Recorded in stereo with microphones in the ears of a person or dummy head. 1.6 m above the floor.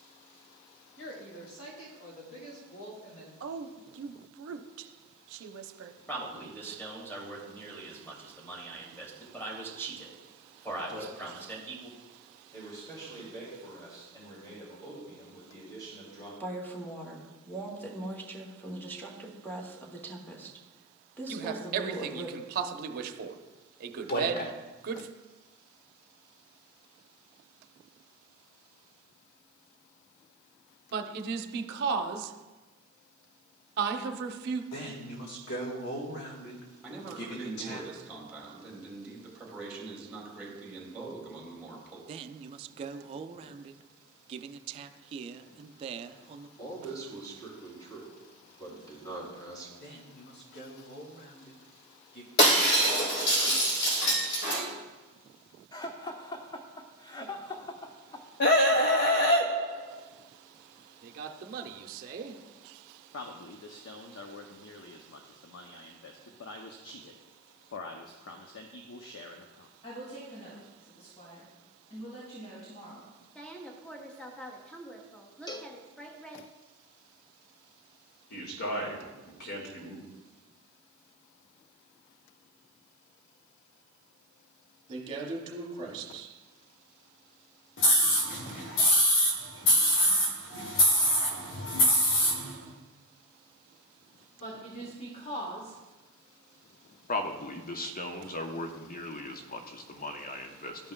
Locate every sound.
1.0 s a woman speaking: 80° left, 2.0 m
3.4 s a woman speaking: 75° right (ahead or behind), 0.7 m
6.1 s a man speaking: 20° left (ahead or behind), 2.5 m
10.9 s a man speaking: 25° left (ahead or behind), 2.5 m
12.5 s a man speaking: 30° left (ahead or behind), 3 m
16.4 s a woman speaking: 20° left (ahead or behind), 1.6 m
21.3 s a man speaking: 45° right (ahead or behind), 0.8 m
24.1 s a man speaking: 65° left (ahead or behind), 1.2 m
30.9 s a woman speaking: 55° right (ahead or behind), 0.8 m
34.7 s a man speaking: 70° left (ahead or behind), 1.9 m
36.8 s a man speaking: centre (ahead or behind), 2.5 m
42.1 s a man speaking: 25° right (ahead or behind), 0.6 m
46.6 s a man speaking: 25° left (ahead or behind), 3.5 m
49.8 s a man speaking: 70° left (ahead or behind), 2.5 m
52.4 s breaking glass: 70° left (ahead or behind), 4 m
55.7 s laughter: 20° left (ahead or behind), 1.0 m
58.4 s a scream: 45° left (ahead or behind), 0.7 m
61.0 s a man speaking: 45° right (ahead or behind), 0.6 m
63.1 s a man speaking: 65° left (ahead or behind), 0.6 m
69.8 s a woman speaking: 45° left (ahead or behind), 3.5 m
73.3 s a woman speaking: centre (ahead or behind), 0.7 m
75.5 s a cowbell: 30° left (ahead or behind), 0.6 m
78.3 s a man speaking: 55° left (ahead or behind), 1.9 m
84.9 s a man speaking: 25° right (ahead or behind), 3 m
87.8 s a scream: 80° left, 2 m
94.4 s a woman speaking: 30° left (ahead or behind), 1.6 m
97.1 s a man speaking: 60° left (ahead or behind), 0.9 m